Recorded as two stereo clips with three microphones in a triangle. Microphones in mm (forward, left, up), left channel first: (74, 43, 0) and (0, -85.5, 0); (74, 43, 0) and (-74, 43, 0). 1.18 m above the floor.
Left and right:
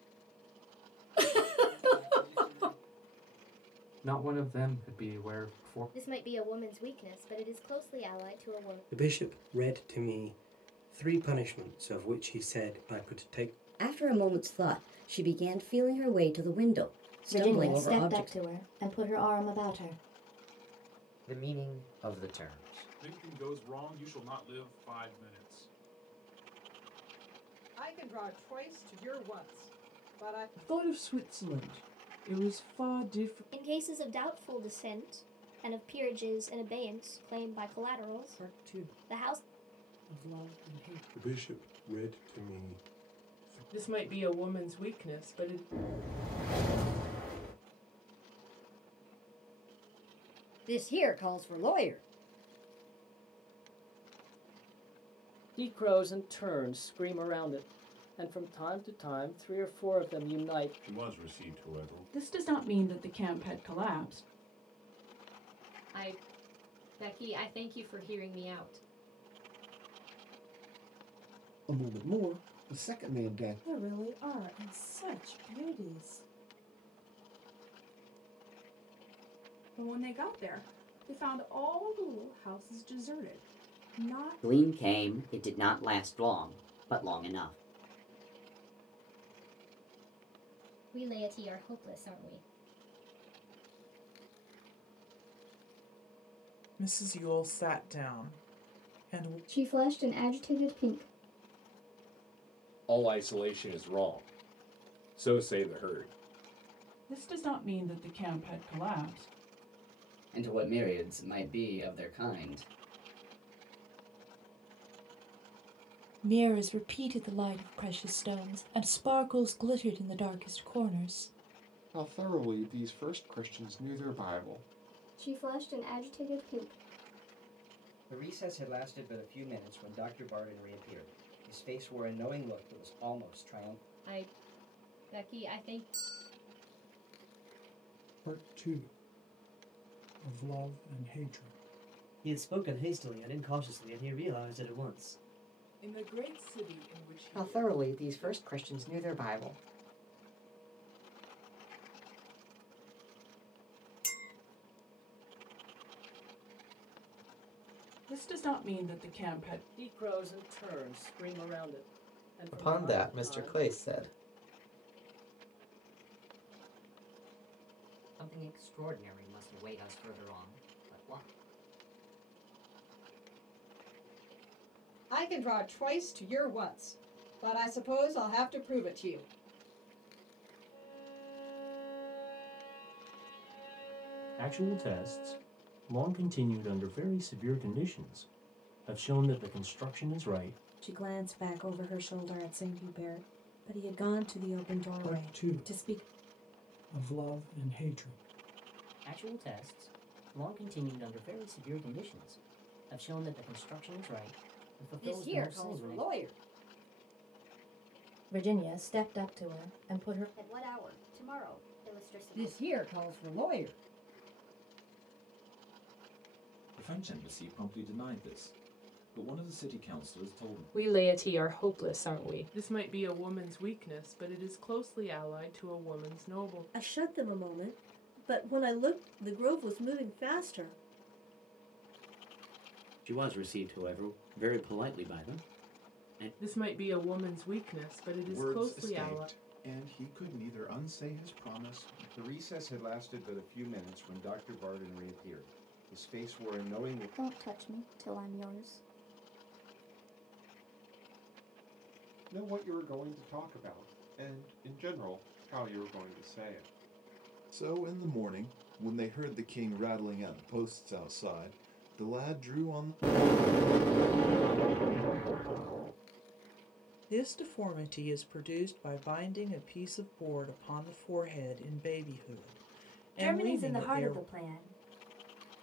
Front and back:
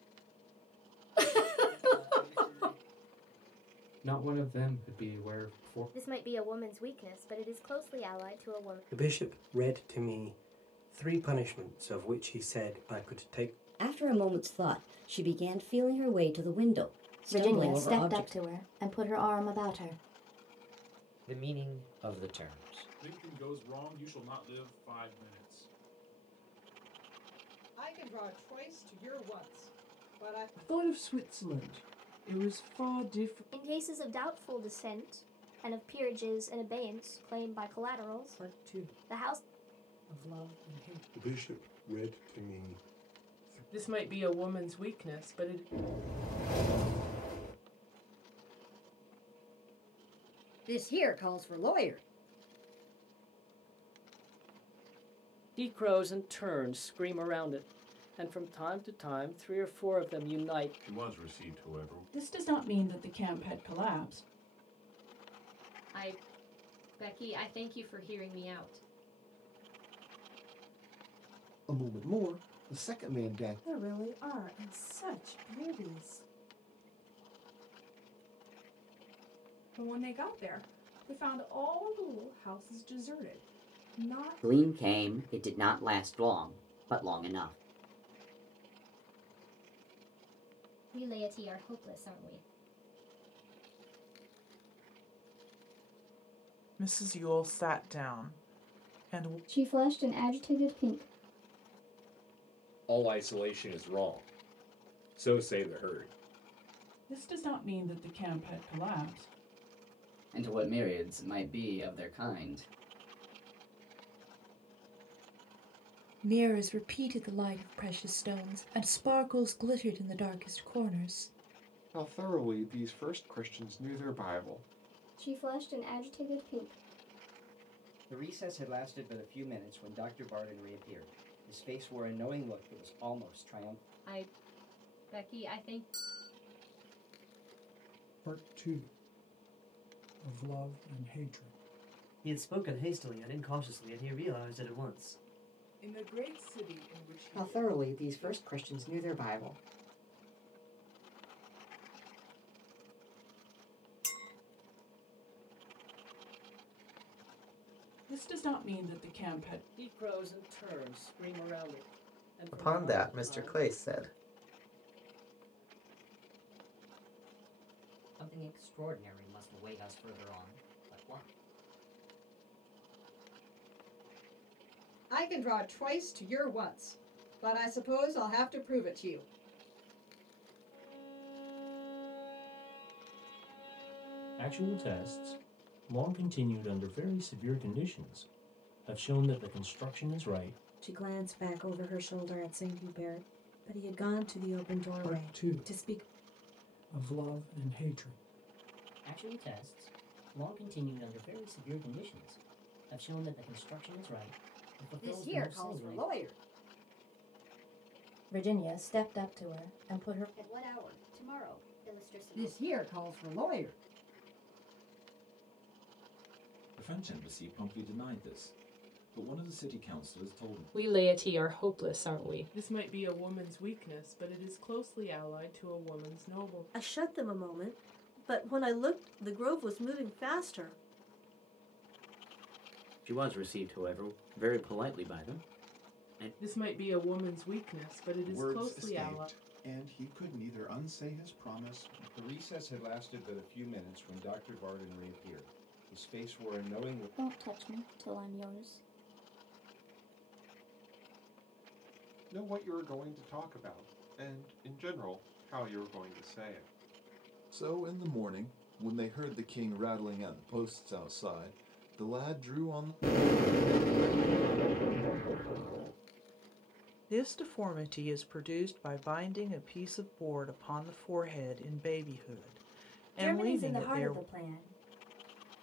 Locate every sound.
1.2 s a giggle: 65° right, 0.9 m
4.0 s a man speaking: 25° right, 1.5 m
5.9 s a woman speaking: 75° left, 0.6 m
8.9 s a man speaking: 110° right, 0.8 m
13.8 s a woman speaking: 135° right, 0.7 m
17.3 s a woman speaking: 85° left, 0.5 m
21.3 s a man speaking: 130° left, 0.7 m
23.0 s a man speaking: 25° right, 1.5 m
27.8 s a woman speaking: 40° right, 1.4 m
30.6 s a woman speaking: 60° right, 0.8 m
33.5 s a woman speaking: 115° right, 0.6 m
38.4 s a man speaking: 110° right, 0.9 m
41.1 s a man speaking: 10° left, 1.2 m
43.7 s a woman speaking: 85° left, 0.7 m
45.7 s a whoosh: 25° right, 1.4 m
50.7 s a woman speaking: 20° left, 0.6 m
55.6 s a man speaking: 90° left, 0.5 m
60.8 s a man speaking: 80° right, 1.1 m
62.1 s a woman speaking: 35° right, 1.5 m
65.9 s a woman speaking: 60° right, 1.1 m
71.7 s a man speaking: 95° right, 0.8 m
73.7 s a woman speaking: 70° right, 1.2 m
79.8 s a woman speaking: 20° left, 1.6 m
84.4 s a man speaking: 115° left, 0.5 m
90.9 s a woman speaking: 115° right, 1.2 m
96.8 s a woman speaking: 85° left, 0.6 m
99.5 s a woman speaking: 130° right, 0.8 m
102.9 s a man speaking: straight ahead, 1.1 m
107.1 s a woman speaking: 35° right, 1.7 m
110.3 s a man speaking: 120° right, 1.0 m
116.2 s a woman speaking: 170° right, 0.6 m
121.9 s a man speaking: 75° right, 0.8 m
125.2 s a woman speaking: 20° right, 1.7 m
128.1 s a man speaking: 120° right, 0.9 m
134.1 s a woman speaking: 80° right, 0.8 m
135.9 s a bell: 125° right, 1.0 m
138.2 s a man speaking: 25° left, 1.1 m
142.2 s a man speaking: 80° right, 1.2 m
145.8 s a woman speaking: straight ahead, 1.1 m
147.3 s a man speaking: 35° right, 1.2 m
154.0 s a clink: 40° left, 1.1 m
158.1 s a woman speaking: 25° right, 1.6 m
159.8 s a man speaking: 15° right, 1.5 m
162.5 s a man speaking: 65° left, 0.8 m
168.2 s a man speaking: 35° right, 1.9 m
175.1 s a woman speaking: 15° left, 1.2 m
180.7 s a violin: 20° left, 1.1 m
184.4 s a man speaking: 50° right, 1.3 m
190.8 s a woman speaking: straight ahead, 1.1 m
195.0 s a man speaking: 45° left, 0.8 m
199.1 s a man speaking: 30° right, 1.8 m
205.0 s a woman speaking: 70° right, 0.9 m
208.3 s a woman speaking: 65° right, 1.2 m
210.4 s a woman speaking: 25° right, 1.8 m
212.3 s a woman speaking: 115° right, 1.3 m
216.8 s a man speaking: 20° left, 1.7 m
220.7 s a woman speaking: 125° left, 0.7 m
222.5 s a woman speaking: 25° right, 0.8 m
226.7 s a woman speaking: 90° right, 0.7 m
233.1 s a man speaking: 105° right, 0.8 m
236.4 s a woman speaking: 15° right, 1.0 m
238.3 s a man speaking: 25° left, 1.5 m
242.2 s a man speaking: 50° right, 1.3 m
247.2 s a woman speaking: 175° right, 0.5 m
252.3 s a man speaking: 90° right, 0.7 m
257.5 s a man speaking: 130° right, 0.6 m
263.0 s an explosion: 20° right, 1.2 m
267.1 s a woman speaking: 80° left, 0.5 m
273.2 s a woman speaking: 35° right, 1.8 m